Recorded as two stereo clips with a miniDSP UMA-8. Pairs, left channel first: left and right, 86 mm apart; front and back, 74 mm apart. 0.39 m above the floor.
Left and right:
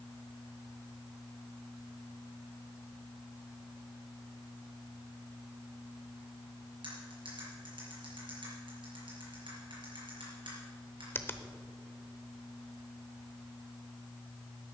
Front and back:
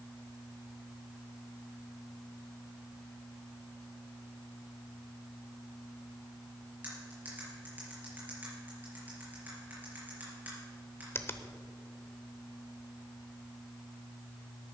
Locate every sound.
6.8 s cutlery clinking: 115° right, 5 m
11.2 s a finger snap: 40° left, 0.8 m